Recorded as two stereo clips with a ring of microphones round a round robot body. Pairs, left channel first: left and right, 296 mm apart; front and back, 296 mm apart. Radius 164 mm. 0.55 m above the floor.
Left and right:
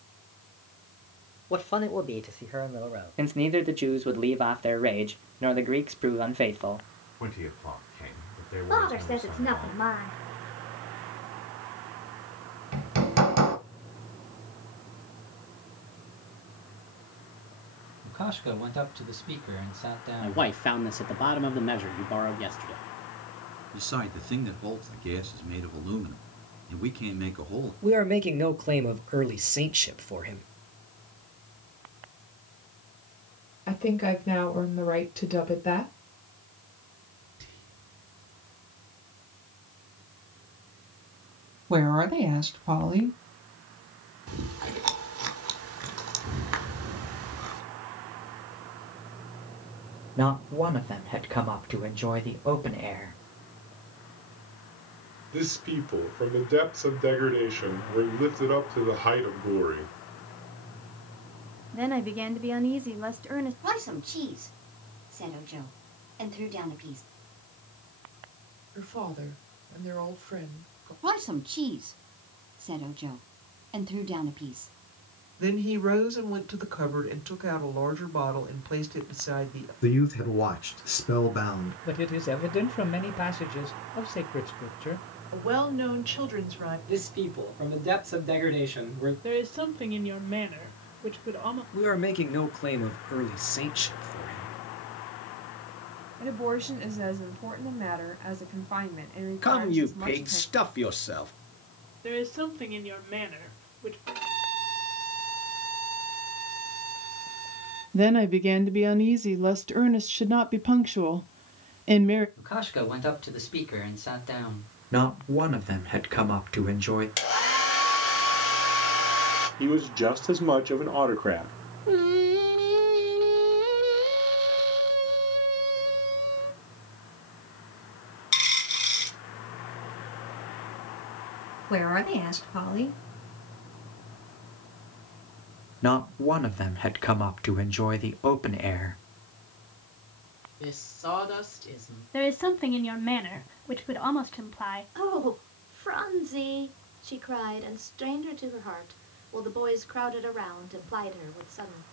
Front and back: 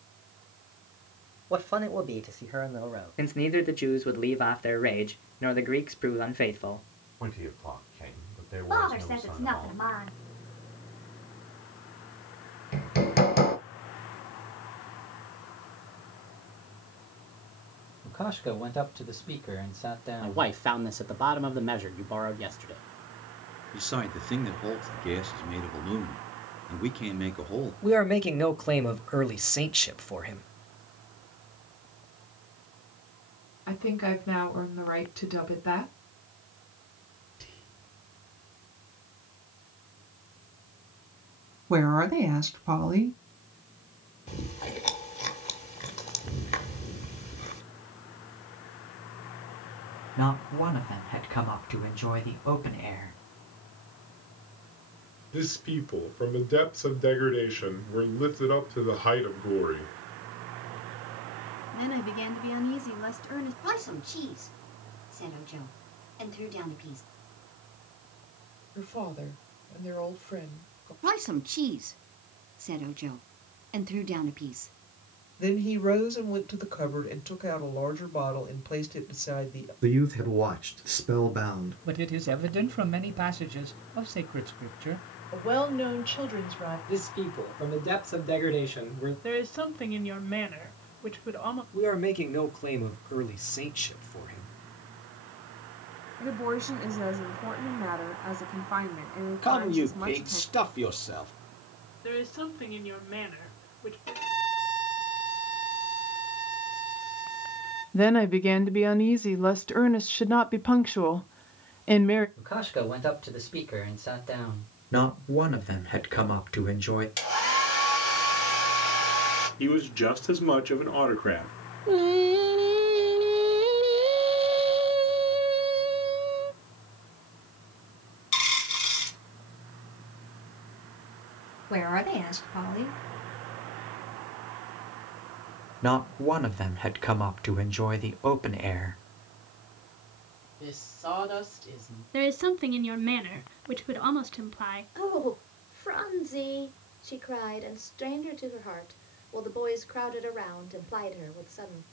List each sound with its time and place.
1.5 s a man speaking: 105° left, 0.9 m; by 3.1 s 110° right, 1.0 m
3.2 s a man speaking: 35° right, 1.1 m
7.2 s a man speaking: 90° left, 2.5 m
8.7 s a woman speaking: 40° left, 1.7 m
12.7 s hammering: 60° right, 1.3 m
18.0 s a man speaking: 80° right, 3.5 m
20.2 s a man speaking: 110° left, 0.6 m
23.7 s a man speaking: 95° right, 1.6 m
27.8 s a man speaking: 85° right, 1.0 m
33.7 s a woman speaking: 30° left, 2.5 m
37.4 s whispering: 75° right, 4 m
41.7 s a woman speaking: 120° right, 1.2 m
44.3 s chewing: 65° right, 1.3 m
50.2 s a man speaking: 20° right, 1.9 m
55.3 s a man speaking: 40° right, 3 m
61.7 s a woman speaking: 10° right, 1.0 m
63.6 s a woman speaking: 30° right, 3.5 m
68.8 s a woman speaking: 55° right, 2.5 m
71.0 s a woman speaking: 150° right, 0.9 m
75.4 s a woman speaking: 55° right, 2.5 m
79.8 s a man speaking: 125° left, 1.7 m
81.8 s a man speaking: 140° left, 0.7 m
85.3 s a woman speaking: 55° right, 3 m
86.9 s a man speaking: 35° right, 3.5 m
89.2 s a woman speaking: 75° right, 1.2 m
91.7 s a man speaking: 60° left, 1.1 m
96.2 s a woman speaking: 115° right, 1.2 m
99.4 s a man speaking: 65° left, 1.1 m
102.0 s a woman speaking: 30° right, 2.5 m
104.1 s a violin: 65° right, 3 m
107.9 s a woman speaking: 80° right, 0.6 m
112.4 s a man speaking: 85° left, 2 m
114.9 s a man speaking: 45° right, 1.9 m
117.2 s a hair dryer: 45° left, 1.6 m
119.6 s a man speaking: 20° right, 1.3 m
121.9 s singing: 110° right, 0.5 m
128.3 s a dropped coin: 35° left, 1.2 m
131.7 s a woman speaking: 55° left, 2.5 m
135.8 s a man speaking: 90° left, 1.0 m
140.6 s a woman speaking: 95° left, 2.5 m
142.1 s a woman speaking: 170° left, 0.9 m
144.9 s a woman speaking: 50° right, 1.9 m